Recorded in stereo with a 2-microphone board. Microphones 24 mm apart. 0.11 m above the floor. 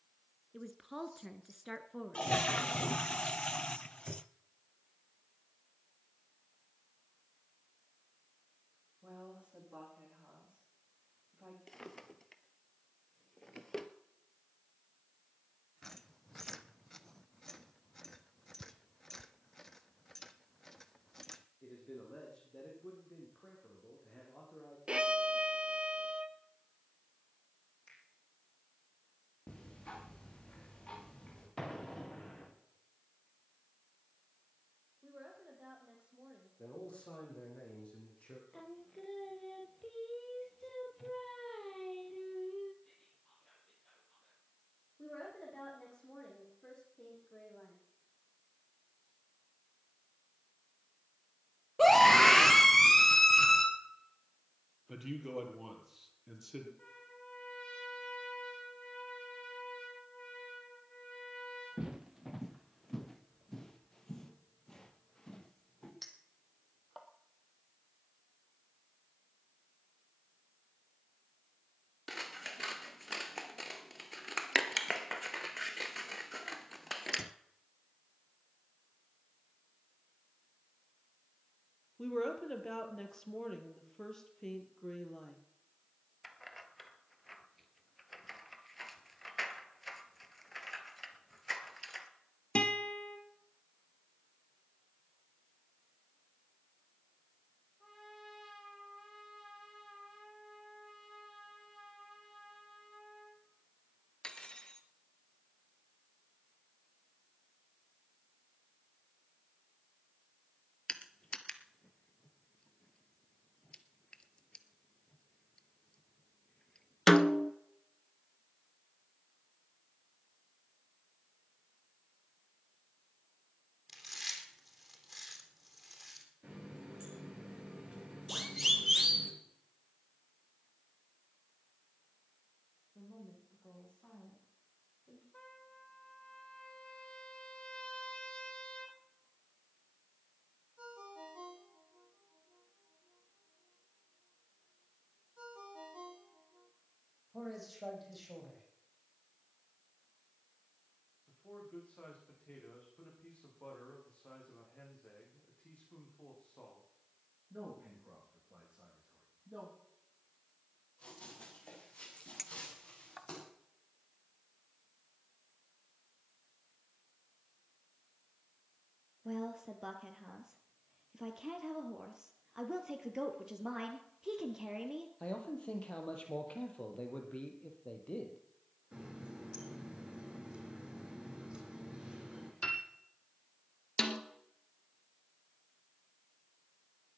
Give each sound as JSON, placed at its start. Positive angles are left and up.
{"t": 0.5, "sound": "a woman speaking", "side_deg": -10, "distance_m": 1.2}
{"t": 2.1, "sound": "a toilet flushing", "side_deg": 55, "distance_m": 0.5}
{"t": 9.0, "sound": "a woman speaking", "side_deg": -70, "distance_m": 8.5}
{"t": 11.7, "sound": "a drawer", "side_deg": 20, "distance_m": 1.0}
{"t": 15.8, "sound": "a squeak", "side_deg": 20, "distance_m": 0.7}
{"t": 21.6, "sound": "a man speaking", "side_deg": 40, "distance_m": 4.0}
{"t": 24.9, "sound": "a violin", "side_deg": -55, "distance_m": 0.6}
{"t": 27.9, "sound": "a finger snap", "side_deg": 60, "distance_m": 5.5}
{"t": 29.5, "sound": "ticking", "side_deg": 60, "distance_m": 8.5}
{"t": 31.6, "sound": "an explosion", "side_deg": 30, "distance_m": 4.5}
{"t": 35.0, "sound": "a woman speaking", "side_deg": -70, "distance_m": 5.0}
{"t": 36.6, "sound": "a man speaking", "side_deg": 75, "distance_m": 7.0}
{"t": 38.5, "sound": "singing", "side_deg": 15, "distance_m": 1.1}
{"t": 42.8, "sound": "whispering", "side_deg": 20, "distance_m": 3.0}
{"t": 45.0, "sound": "a woman speaking", "side_deg": 45, "distance_m": 5.5}
{"t": 51.8, "sound": "a scream", "side_deg": 10, "distance_m": 2.0}
{"t": 54.9, "sound": "a man speaking", "side_deg": -10, "distance_m": 3.0}
{"t": 56.8, "sound": "a trumpet", "side_deg": 60, "distance_m": 6.5}
{"t": 61.8, "sound": "footsteps", "side_deg": -40, "distance_m": 0.6}
{"t": 66.0, "sound": "a clink", "side_deg": 10, "distance_m": 1.9}
{"t": 72.1, "sound": "scissors", "side_deg": 0, "distance_m": 0.9}
{"t": 77.2, "sound": "a squeak", "side_deg": -20, "distance_m": 0.6}
{"t": 82.0, "sound": "a woman speaking", "side_deg": 25, "distance_m": 2.5}
{"t": 86.2, "sound": "keys jangling", "side_deg": 5, "distance_m": 1.4}
{"t": 92.5, "sound": "a guitar", "side_deg": 60, "distance_m": 1.6}
{"t": 97.8, "sound": "a trumpet", "side_deg": -5, "distance_m": 4.0}
{"t": 104.2, "sound": "cutlery clinking", "side_deg": 40, "distance_m": 1.1}
{"t": 110.9, "sound": "crushing", "side_deg": 50, "distance_m": 1.1}
{"t": 117.1, "sound": "a snare drum", "side_deg": 15, "distance_m": 0.7}
{"t": 123.9, "sound": "chewing", "side_deg": -5, "distance_m": 3.5}
{"t": 126.4, "sound": "a running tap", "side_deg": -80, "distance_m": 6.5}
{"t": 128.3, "sound": "a siren", "side_deg": -10, "distance_m": 2.5}
{"t": 132.9, "sound": "a woman speaking", "side_deg": 60, "distance_m": 7.5}
{"t": 135.3, "sound": "a trumpet", "side_deg": 60, "distance_m": 2.0}
{"t": 140.8, "sound": "a ringtone", "side_deg": -75, "distance_m": 4.5}
{"t": 147.3, "sound": "a man speaking", "side_deg": -5, "distance_m": 5.0}
{"t": 151.3, "sound": "a man speaking", "side_deg": 75, "distance_m": 6.5}
{"t": 157.5, "sound": "a man speaking", "side_deg": -60, "distance_m": 7.0}
{"t": 161.0, "sound": "running footsteps", "side_deg": 65, "distance_m": 7.5}
{"t": 162.4, "sound": "a clink", "side_deg": -15, "distance_m": 0.9}
{"t": 169.2, "sound": "a woman speaking", "side_deg": -30, "distance_m": 2.0}
{"t": 175.2, "sound": "a man speaking", "side_deg": 65, "distance_m": 3.0}
{"t": 178.9, "sound": "a running tap", "side_deg": -50, "distance_m": 3.5}
{"t": 182.6, "sound": "a piano", "side_deg": 55, "distance_m": 2.5}
{"t": 184.0, "sound": "a snare drum", "side_deg": 35, "distance_m": 1.8}